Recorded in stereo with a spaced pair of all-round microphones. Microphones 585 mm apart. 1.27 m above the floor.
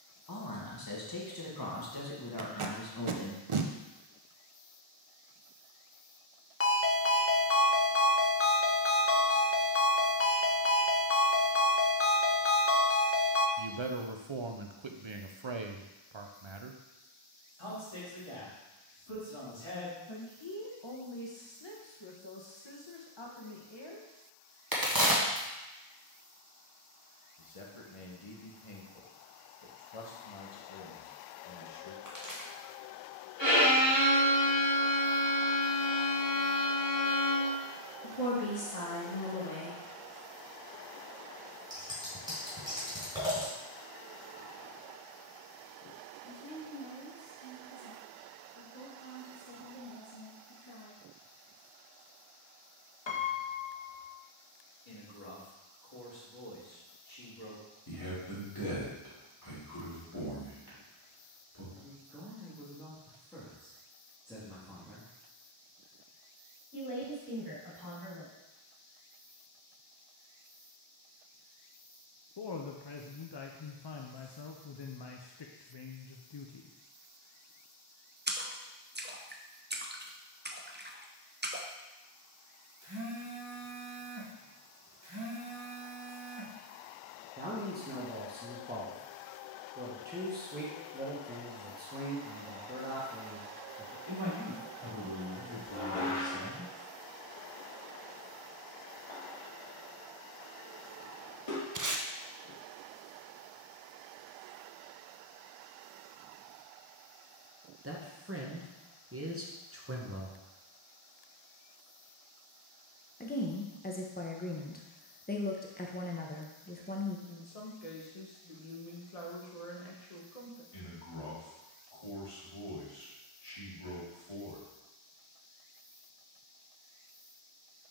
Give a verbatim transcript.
All Anna says takes to the cross, does it with our eyes open. You better reform and quit being afraid, Park mattered. Out sticks the cat, puts it on his head. But he only snips with those scissors up in the air. This effort may indeed be painful, but trust my experience and I should. The poor beast sighed and went away. In a gruff, coarse voice, she wrote, "He had been dead, I could have borne it." But God was not the first, said my father. He laid his finger upon her lip. For the present, I confine myself within my strict range of duty. Down in snowballs in the fall, were the two sweet little things that swing on the burdock leaf. In my youth, I would remember flowers singing. That friend is Twemlow. Again, as if by agreement, they looked at one another with one look. In some cases, the blooming flowers were an actual comfort. In a gruff, coarse voice, she broke forth.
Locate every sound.
0.3 s a man speaking: 35° left (ahead or behind), 1.4 m
2.4 s tape being pulled: 60° right (ahead or behind), 0.6 m
6.6 s a ringtone: 25° left (ahead or behind), 0.5 m
13.6 s a man speaking: 50° right (ahead or behind), 0.7 m
17.6 s a man speaking: 55° left (ahead or behind), 2.5 m
20.1 s a woman speaking: 45° left (ahead or behind), 1.2 m
24.7 s a crack: 35° right (ahead or behind), 1.2 m
27.4 s a man speaking: 60° left (ahead or behind), 1.3 m
32.0 s a pop: 35° right (ahead or behind), 2.0 m
33.4 s a violin: 50° left (ahead or behind), 2.5 m
38.0 s a woman speaking: 65° left (ahead or behind), 2 m
41.7 s scissors: 5° right (ahead or behind), 3 m
46.2 s a woman speaking: 50° left (ahead or behind), 1.9 m
53.1 s a piano: 50° left (ahead or behind), 0.7 m
54.9 s a man speaking: 45° left (ahead or behind), 3 m
57.9 s a man speaking: 40° left (ahead or behind), 3 m
61.8 s a man speaking: 5° left (ahead or behind), 1.7 m
66.7 s a woman speaking: 25° right (ahead or behind), 3 m
72.4 s a woman speaking: 45° left (ahead or behind), 0.6 m
78.3 s a splash: 20° right (ahead or behind), 0.5 m
82.8 s a phone buzzing: 30° right (ahead or behind), 1.1 m
87.4 s a man speaking: 15° right (ahead or behind), 1.2 m
94.1 s a man speaking: 45° right (ahead or behind), 2 m
95.7 s dishes clattering: 65° left (ahead or behind), 1.1 m
101.8 s tape being pulled: 35° right (ahead or behind), 0.5 m
107.8 s a man speaking: 25° right (ahead or behind), 1.1 m
113.2 s a woman speaking: 15° left (ahead or behind), 0.9 m
117.3 s a woman speaking: 80° left, 1.4 m
120.7 s a man speaking: 60° left (ahead or behind), 3 m